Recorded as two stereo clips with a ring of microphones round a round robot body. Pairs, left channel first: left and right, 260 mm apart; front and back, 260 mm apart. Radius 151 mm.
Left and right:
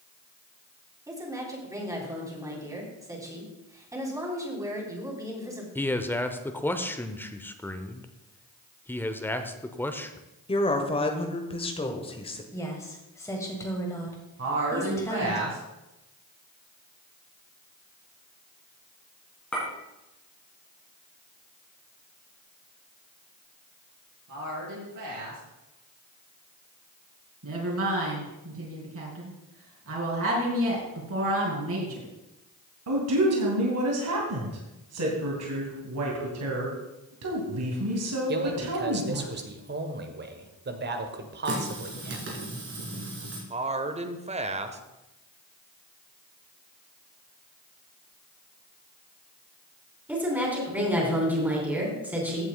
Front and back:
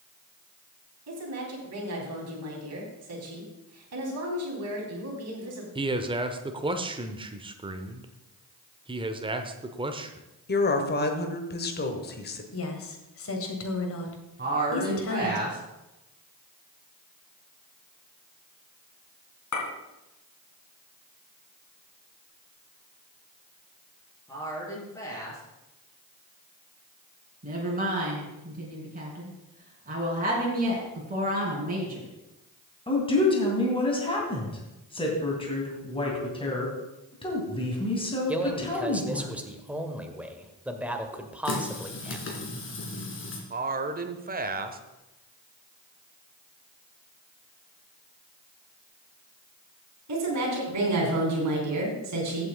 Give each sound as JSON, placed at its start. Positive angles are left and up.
{"t": 1.1, "sound": "a woman speaking", "azimuth_deg": -165, "distance_m": 3.5}
{"t": 5.8, "sound": "a man speaking", "azimuth_deg": 160, "distance_m": 0.9}
{"t": 10.5, "sound": "a woman speaking", "azimuth_deg": 30, "distance_m": 1.3}
{"t": 12.5, "sound": "a woman speaking", "azimuth_deg": 10, "distance_m": 2.0}
{"t": 14.4, "sound": "a woman speaking", "azimuth_deg": -130, "distance_m": 2.5}
{"t": 19.5, "sound": "a clink", "azimuth_deg": 5, "distance_m": 3.0}
{"t": 24.3, "sound": "a woman speaking", "azimuth_deg": -75, "distance_m": 6.0}
{"t": 27.4, "sound": "a woman speaking", "azimuth_deg": -125, "distance_m": 4.5}
{"t": 32.9, "sound": "a woman speaking", "azimuth_deg": -70, "distance_m": 2.5}
{"t": 38.3, "sound": "a man speaking", "azimuth_deg": -95, "distance_m": 1.5}
{"t": 41.5, "sound": "a running tap", "azimuth_deg": -40, "distance_m": 2.5}
{"t": 43.5, "sound": "a woman speaking", "azimuth_deg": -145, "distance_m": 1.1}
{"t": 50.1, "sound": "a woman speaking", "azimuth_deg": -175, "distance_m": 3.0}